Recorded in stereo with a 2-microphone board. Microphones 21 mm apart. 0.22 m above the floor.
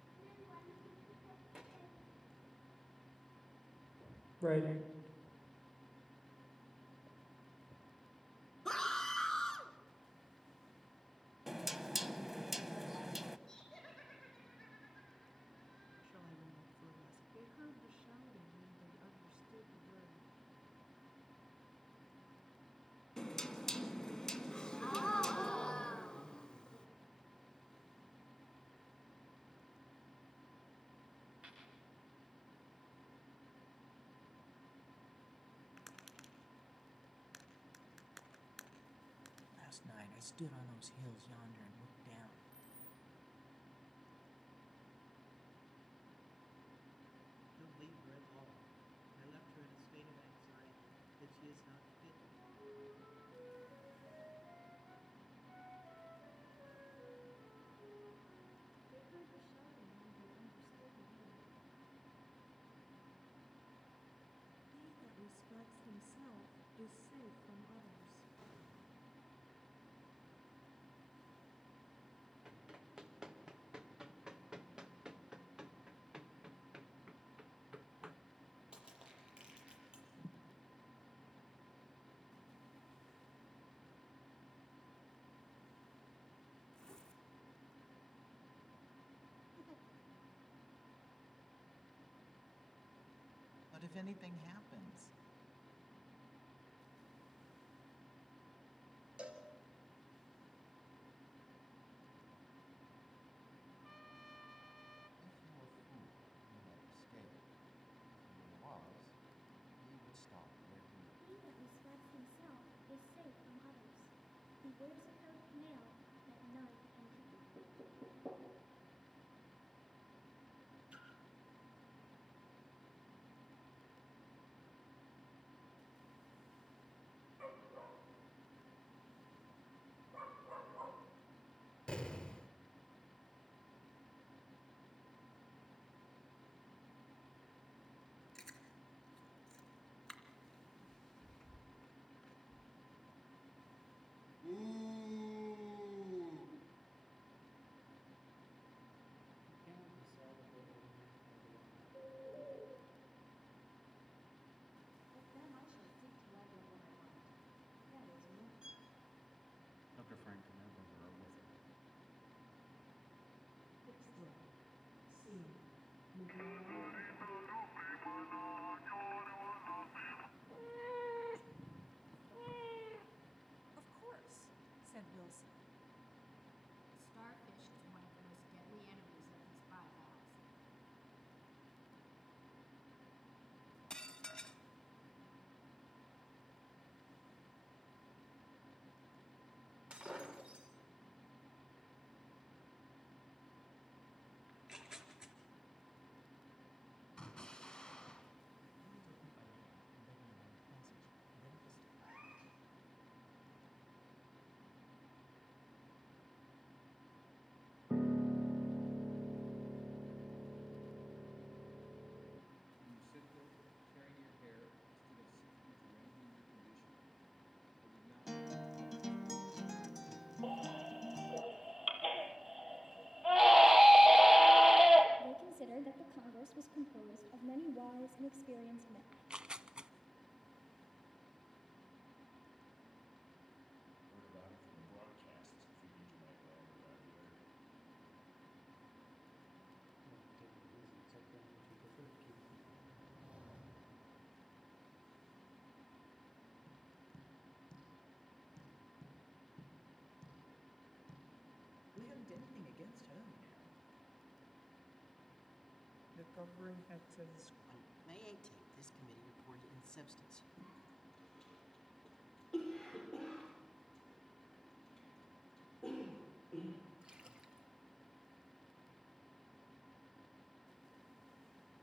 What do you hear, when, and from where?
0.1 s a child speaking: 40° right (ahead or behind), 10 m; by 1.9 s 35° right (ahead or behind), 11 m
2.0 s writing: 25° left (ahead or behind), 4 m
8.7 s a scream: 15° left (ahead or behind), 3 m
11.5 s knocking: 15° right (ahead or behind), 0.8 m
13.5 s laughter: 20° left (ahead or behind), 8 m
16.0 s a woman speaking: 45° right (ahead or behind), 2 m
17.3 s a woman speaking: 55° right (ahead or behind), 1.7 m
23.2 s knocking: 20° left (ahead or behind), 1.7 m
24.5 s a gasp: 40° left (ahead or behind), 2 m
31.4 s a dropped coin: 75° right (ahead or behind), 9 m
35.8 s tapping: 5° left (ahead or behind), 2.5 m
39.5 s a man speaking: 10° right (ahead or behind), 1.1 m
42.5 s keys jangling: 30° right (ahead or behind), 2.5 m
47.6 s a man speaking: 40° right (ahead or behind), 3 m
52.4 s a flute: 60° right (ahead or behind), 7.5 m
58.9 s a woman speaking: 10° right (ahead or behind), 3 m
64.7 s a woman speaking: 5° left (ahead or behind), 3 m
68.4 s an explosion: 5° right (ahead or behind), 9 m
72.5 s running footsteps: 35° right (ahead or behind), 3.5 m
78.7 s crushing: 55° right (ahead or behind), 7.5 m
80.2 s a thud: 25° right (ahead or behind), 2 m
86.7 s tearing paper: 30° left (ahead or behind), 2.5 m
89.6 s a giggle: 30° right (ahead or behind), 1.6 m
93.7 s a woman speaking: 20° right (ahead or behind), 1.4 m
99.2 s a cowbell: 70° right (ahead or behind), 2.5 m
103.8 s a trumpet: 5° right (ahead or behind), 1.3 m
105.2 s a man speaking: 25° left (ahead or behind), 1.7 m
111.2 s a woman speaking: 60° right (ahead or behind), 3.5 m
117.3 s knocking: 35° right (ahead or behind), 4 m
120.9 s a splash: 65° right (ahead or behind), 7 m
127.4 s a dog barking: 50° right (ahead or behind), 4.5 m
131.9 s an explosion: 40° left (ahead or behind), 2 m
138.3 s chewing: 15° left (ahead or behind), 2.5 m
144.4 s a shout: 10° right (ahead or behind), 2.5 m
149.5 s a man speaking: 20° right (ahead or behind), 5.5 m
151.9 s a bird: 10° left (ahead or behind), 1.6 m
155.1 s a woman speaking: 65° right (ahead or behind), 10 m
158.6 s a violin: 45° right (ahead or behind), 2 m
160.0 s a man speaking: 10° left (ahead or behind), 1.6 m
163.9 s a woman speaking: 80° right, 8.5 m
166.3 s singing: 35° left (ahead or behind), 1.1 m
170.4 s a cat meowing: 10° right (ahead or behind), 1.7 m
173.8 s a woman speaking: 10° right (ahead or behind), 1.2 m
176.9 s a woman speaking: 5° left (ahead or behind), 2.5 m
183.9 s dishes clattering: 40° left (ahead or behind), 0.8 m
189.9 s breaking glass: 65° right (ahead or behind), 7 m
194.5 s tearing paper: 30° right (ahead or behind), 4 m
197.2 s an explosion: 40° left (ahead or behind), 2.5 m
198.8 s a man speaking: 45° left (ahead or behind), 1.8 m
202.0 s a cat meowing: 75° right (ahead or behind), 6.5 m
207.9 s a piano: 75° right (ahead or behind), 1.0 m
212.8 s a man speaking: 5° left (ahead or behind), 4.5 m
218.3 s a guitar: 15° right (ahead or behind), 0.7 m
220.4 s a baby crying: 15° right (ahead or behind), 3.5 m
225.2 s a woman speaking: 40° right (ahead or behind), 5.5 m
229.1 s tearing paper: 50° right (ahead or behind), 0.7 m
234.1 s a man speaking: 5° left (ahead or behind), 7.5 m
240.1 s a man speaking: 30° right (ahead or behind), 5.5 m
242.5 s a whoosh: 70° right (ahead or behind), 4 m
246.7 s tapping: 30° left (ahead or behind), 9.5 m
251.9 s a man speaking: 15° right (ahead or behind), 4 m
256.1 s a woman speaking: 15° right (ahead or behind), 1.2 m
257.7 s a man speaking: 40° left (ahead or behind), 1.2 m
260.6 s a cough: 20° left (ahead or behind), 6 m
267.0 s a splash: 50° right (ahead or behind), 1.8 m